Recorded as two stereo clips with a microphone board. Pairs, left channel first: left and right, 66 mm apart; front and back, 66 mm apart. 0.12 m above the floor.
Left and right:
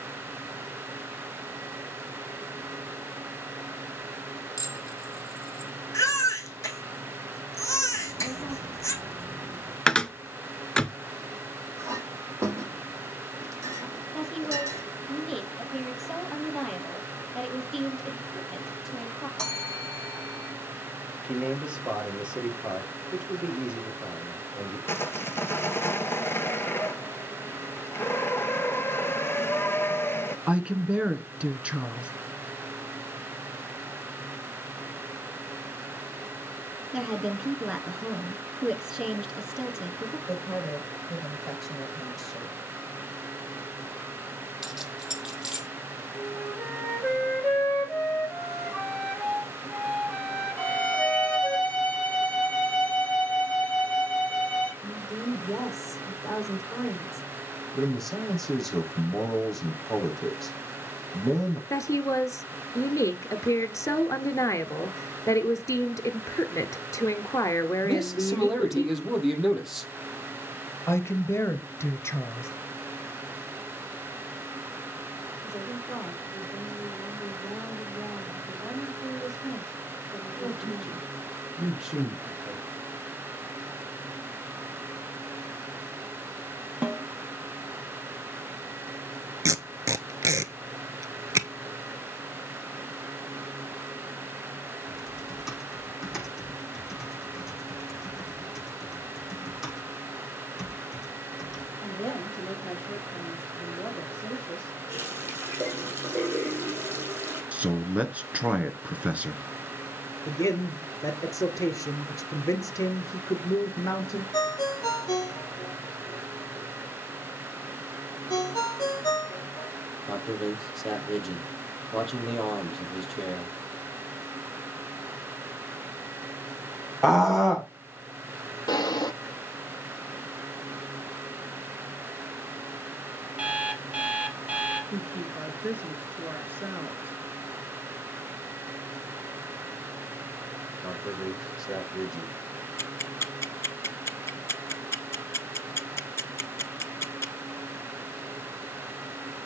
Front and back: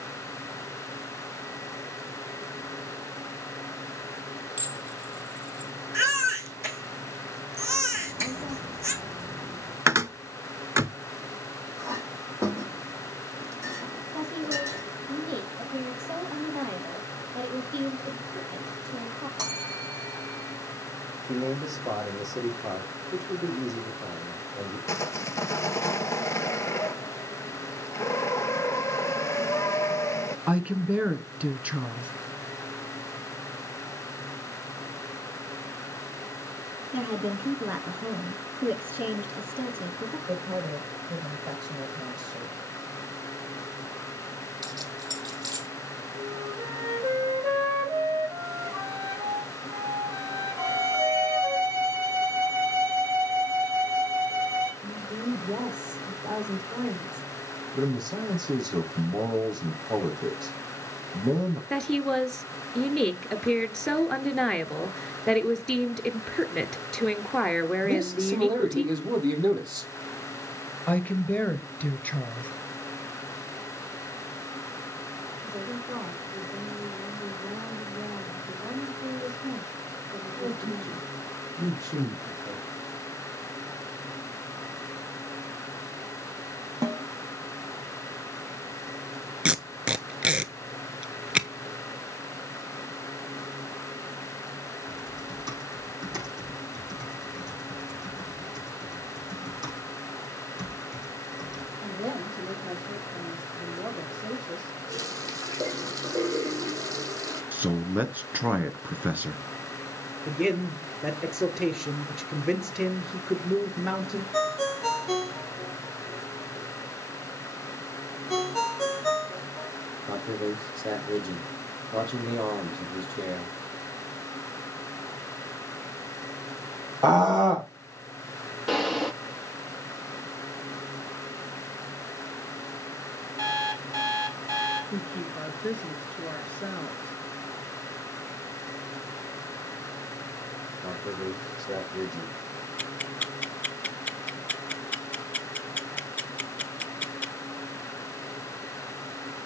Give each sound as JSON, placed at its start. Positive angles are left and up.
{"t": 4.6, "sound": "dishes clattering", "azimuth_deg": 120, "distance_m": 2.5}
{"t": 5.9, "sound": "a baby crying", "azimuth_deg": 135, "distance_m": 2.5}
{"t": 7.9, "sound": "a child speaking", "azimuth_deg": -155, "distance_m": 3.0}
{"t": 9.9, "sound": "a cupboard door", "azimuth_deg": 160, "distance_m": 0.5}
{"t": 11.8, "sound": "a clink", "azimuth_deg": -135, "distance_m": 2.5}
{"t": 14.1, "sound": "a woman speaking", "azimuth_deg": 180, "distance_m": 3.5}
{"t": 19.4, "sound": "a bell", "azimuth_deg": 170, "distance_m": 3.5}
{"t": 21.2, "sound": "a man speaking", "azimuth_deg": -160, "distance_m": 3.0}
{"t": 24.9, "sound": "sawing", "azimuth_deg": 35, "distance_m": 0.7}
{"t": 30.5, "sound": "a woman speaking", "azimuth_deg": -140, "distance_m": 1.1}
{"t": 36.9, "sound": "a woman speaking", "azimuth_deg": -160, "distance_m": 1.4}
{"t": 40.3, "sound": "a woman speaking", "azimuth_deg": 180, "distance_m": 7.0}
{"t": 44.6, "sound": "keys jangling", "azimuth_deg": -170, "distance_m": 4.0}
{"t": 46.1, "sound": "a flute", "azimuth_deg": -175, "distance_m": 6.0}
{"t": 50.6, "sound": "a violin", "azimuth_deg": 155, "distance_m": 3.5}
{"t": 54.8, "sound": "a woman speaking", "azimuth_deg": 175, "distance_m": 7.5}
{"t": 57.7, "sound": "a man speaking", "azimuth_deg": 175, "distance_m": 5.0}
{"t": 61.7, "sound": "a woman speaking", "azimuth_deg": 80, "distance_m": 1.6}
{"t": 67.8, "sound": "a man speaking", "azimuth_deg": -175, "distance_m": 5.0}
{"t": 70.9, "sound": "a woman speaking", "azimuth_deg": 60, "distance_m": 1.6}
{"t": 75.4, "sound": "a woman speaking", "azimuth_deg": 180, "distance_m": 7.0}
{"t": 80.4, "sound": "a man speaking", "azimuth_deg": -170, "distance_m": 4.0}
{"t": 86.8, "sound": "a snare drum", "azimuth_deg": -160, "distance_m": 2.5}
{"t": 89.5, "sound": "tape being pulled", "azimuth_deg": -110, "distance_m": 0.8}
{"t": 94.9, "sound": "typing on a keyboard", "azimuth_deg": -175, "distance_m": 6.5}
{"t": 101.8, "sound": "a woman speaking", "azimuth_deg": 155, "distance_m": 4.0}
{"t": 104.9, "sound": "a running tap", "azimuth_deg": -145, "distance_m": 3.0}
{"t": 107.5, "sound": "a man speaking", "azimuth_deg": -145, "distance_m": 1.3}
{"t": 110.3, "sound": "a man speaking", "azimuth_deg": 100, "distance_m": 2.0}
{"t": 114.3, "sound": "a ringtone", "azimuth_deg": 90, "distance_m": 1.3}
{"t": 120.1, "sound": "a man speaking", "azimuth_deg": 180, "distance_m": 4.0}
{"t": 127.0, "sound": "a scream", "azimuth_deg": -175, "distance_m": 6.0}
{"t": 128.7, "sound": "a drawer", "azimuth_deg": 90, "distance_m": 1.1}
{"t": 133.4, "sound": "an alarm clock", "azimuth_deg": -160, "distance_m": 2.0}
{"t": 134.9, "sound": "a woman speaking", "azimuth_deg": -50, "distance_m": 1.7}
{"t": 140.8, "sound": "a man speaking", "azimuth_deg": -170, "distance_m": 5.5}
{"t": 142.8, "sound": "ticking", "azimuth_deg": 55, "distance_m": 0.6}